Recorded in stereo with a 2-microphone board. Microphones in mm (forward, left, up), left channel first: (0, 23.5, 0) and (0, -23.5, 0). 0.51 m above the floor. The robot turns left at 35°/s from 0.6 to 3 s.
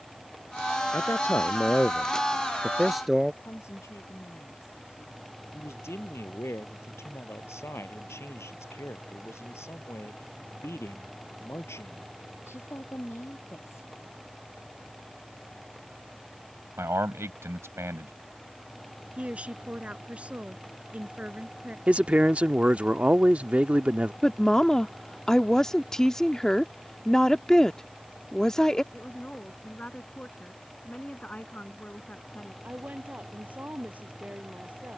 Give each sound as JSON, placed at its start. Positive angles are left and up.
{"t": 0.9, "sound": "a man speaking", "azimuth_deg": 70}
{"t": 3.4, "sound": "a woman speaking", "side_deg": 85}
{"t": 5.5, "sound": "a man speaking", "side_deg": 70}
{"t": 12.5, "sound": "a woman speaking", "side_deg": 70}
{"t": 16.8, "sound": "a man speaking", "side_deg": -75}
{"t": 19.2, "sound": "a woman speaking", "side_deg": -25}
{"t": 21.9, "sound": "a man speaking", "side_deg": -30}
{"t": 24.2, "sound": "a woman speaking", "side_deg": 15}
{"t": 28.9, "sound": "a woman speaking", "side_deg": 30}
{"t": 32.6, "sound": "a woman speaking", "side_deg": -35}